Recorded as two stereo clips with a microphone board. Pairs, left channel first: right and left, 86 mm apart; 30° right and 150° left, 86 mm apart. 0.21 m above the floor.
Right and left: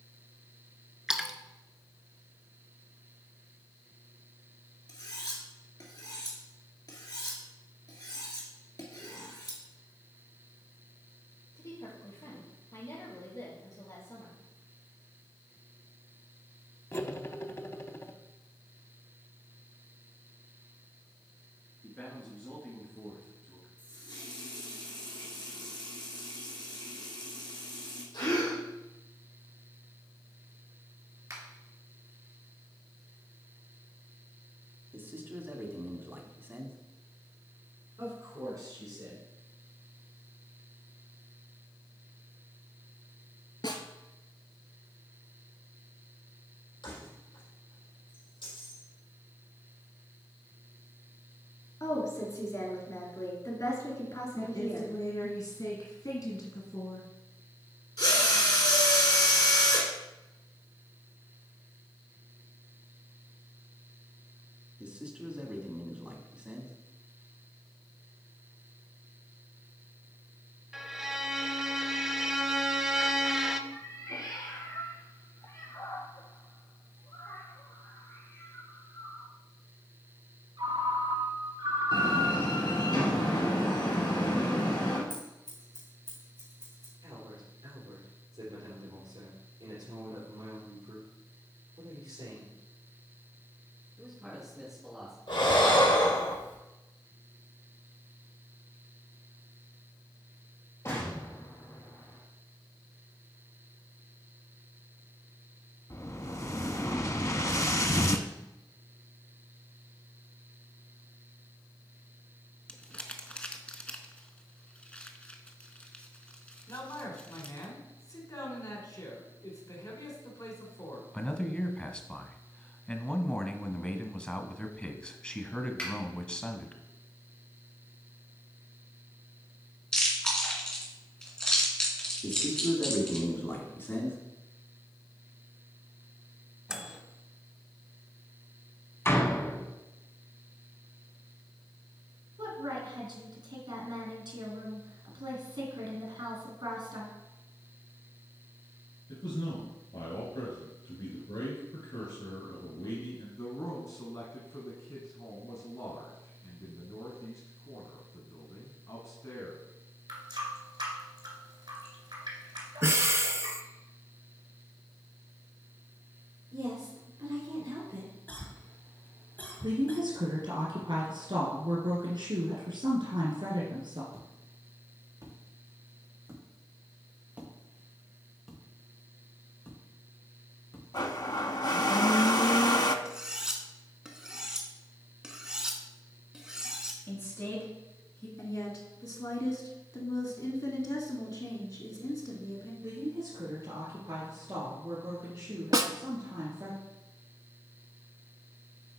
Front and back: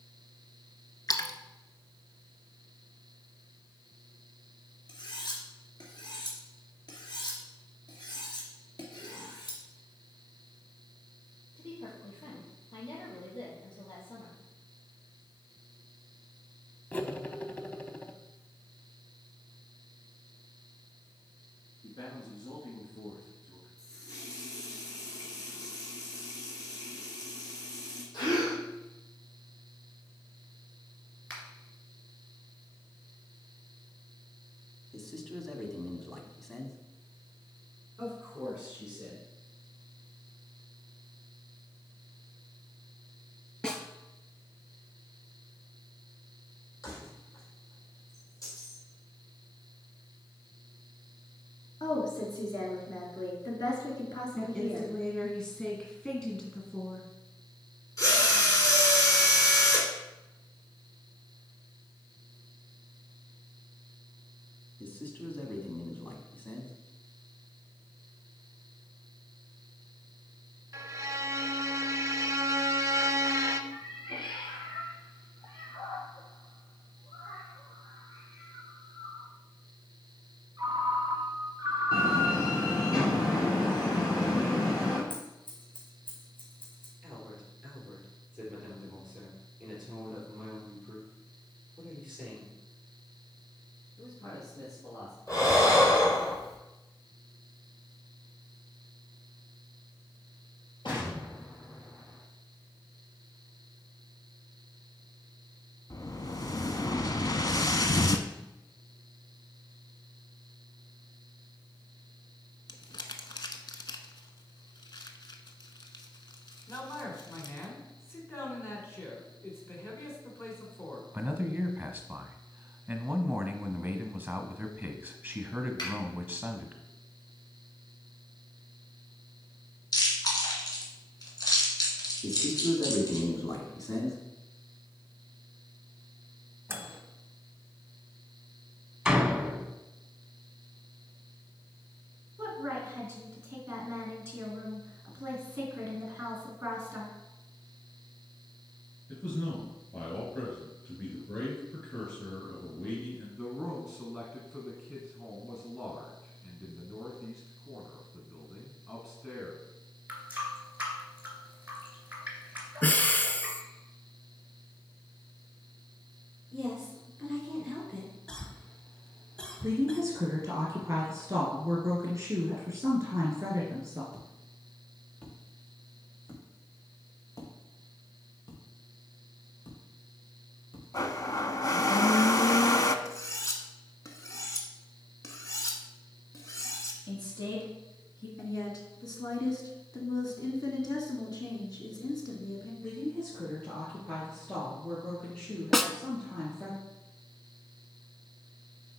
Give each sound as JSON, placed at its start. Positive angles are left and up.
{"t": 1.1, "sound": "a splash", "azimuth_deg": 10, "distance_m": 0.7}
{"t": 4.9, "sound": "cutlery clinking", "azimuth_deg": -55, "distance_m": 2.5}
{"t": 11.6, "sound": "a woman speaking", "azimuth_deg": -45, "distance_m": 4.5}
{"t": 16.9, "sound": "cutlery clinking", "azimuth_deg": -80, "distance_m": 0.7}
{"t": 21.8, "sound": "a man speaking", "azimuth_deg": -20, "distance_m": 2.0}
{"t": 23.8, "sound": "a running tap", "azimuth_deg": -70, "distance_m": 2.5}
{"t": 28.1, "sound": "a gasp", "azimuth_deg": -60, "distance_m": 4.0}
{"t": 31.3, "sound": "a finger snap", "azimuth_deg": 45, "distance_m": 2.5}
{"t": 34.9, "sound": "a man speaking", "azimuth_deg": 55, "distance_m": 1.3}
{"t": 38.0, "sound": "a man speaking", "azimuth_deg": 75, "distance_m": 2.5}
{"t": 43.6, "sound": "a snare drum", "azimuth_deg": -110, "distance_m": 1.3}
{"t": 46.8, "sound": "keys jangling", "azimuth_deg": -75, "distance_m": 4.0}
{"t": 51.8, "sound": "a woman speaking", "azimuth_deg": -50, "distance_m": 3.0}
{"t": 54.4, "sound": "a woman speaking", "azimuth_deg": -110, "distance_m": 1.8}
{"t": 58.0, "sound": "a drill", "azimuth_deg": -70, "distance_m": 2.0}
{"t": 64.8, "sound": "a man speaking", "azimuth_deg": 25, "distance_m": 1.5}
{"t": 70.7, "sound": "a violin", "azimuth_deg": 170, "distance_m": 0.6}
{"t": 73.7, "sound": "a cat meowing", "azimuth_deg": -45, "distance_m": 1.4}
{"t": 80.6, "sound": "a ringtone", "azimuth_deg": 110, "distance_m": 1.6}
{"t": 81.9, "sound": "a door slam", "azimuth_deg": -65, "distance_m": 3.0}
{"t": 85.1, "sound": "scissors", "azimuth_deg": -50, "distance_m": 4.0}
{"t": 87.0, "sound": "a man speaking", "azimuth_deg": 65, "distance_m": 3.5}
{"t": 94.0, "sound": "a man speaking", "azimuth_deg": 5, "distance_m": 3.0}
{"t": 95.3, "sound": "breathing", "azimuth_deg": -80, "distance_m": 2.5}
{"t": 100.8, "sound": "an explosion", "azimuth_deg": -35, "distance_m": 4.0}
{"t": 105.9, "sound": "an explosion", "azimuth_deg": -50, "distance_m": 0.6}
{"t": 112.7, "sound": "crumpling", "azimuth_deg": -15, "distance_m": 0.8}
{"t": 116.7, "sound": "a man speaking", "azimuth_deg": -75, "distance_m": 2.5}
{"t": 121.1, "sound": "a man speaking", "azimuth_deg": -145, "distance_m": 1.0}
{"t": 125.8, "sound": "a finger snap", "azimuth_deg": -20, "distance_m": 3.0}
{"t": 129.9, "sound": "chewing", "azimuth_deg": -10, "distance_m": 2.5}
{"t": 132.2, "sound": "a man speaking", "azimuth_deg": -40, "distance_m": 2.0}
{"t": 136.7, "sound": "a microwave", "azimuth_deg": 155, "distance_m": 0.8}
{"t": 139.1, "sound": "a door slam", "azimuth_deg": -135, "distance_m": 1.0}
{"t": 142.4, "sound": "a woman speaking", "azimuth_deg": 90, "distance_m": 3.0}
{"t": 149.1, "sound": "a man speaking", "azimuth_deg": -90, "distance_m": 2.5}
{"t": 153.4, "sound": "a man speaking", "azimuth_deg": -105, "distance_m": 2.0}
{"t": 160.1, "sound": "a running tap", "azimuth_deg": 80, "distance_m": 2.0}
{"t": 162.8, "sound": "breathing", "azimuth_deg": 35, "distance_m": 0.6}
{"t": 166.5, "sound": "a woman speaking", "azimuth_deg": 65, "distance_m": 3.5}
{"t": 168.3, "sound": "a cough", "azimuth_deg": -85, "distance_m": 1.0}
{"t": 169.6, "sound": "a woman speaking", "azimuth_deg": 100, "distance_m": 3.0}
{"t": 174.1, "sound": "footsteps", "azimuth_deg": 50, "distance_m": 3.5}
{"t": 180.9, "sound": "a blender", "azimuth_deg": -65, "distance_m": 0.6}
{"t": 183.1, "sound": "cutlery clinking", "azimuth_deg": 10, "distance_m": 1.3}
{"t": 187.1, "sound": "a woman speaking", "azimuth_deg": -35, "distance_m": 3.0}
{"t": 188.4, "sound": "a woman speaking", "azimuth_deg": -55, "distance_m": 2.0}
{"t": 192.8, "sound": "a woman speaking", "azimuth_deg": 45, "distance_m": 4.0}
{"t": 195.7, "sound": "a snare drum", "azimuth_deg": 55, "distance_m": 0.6}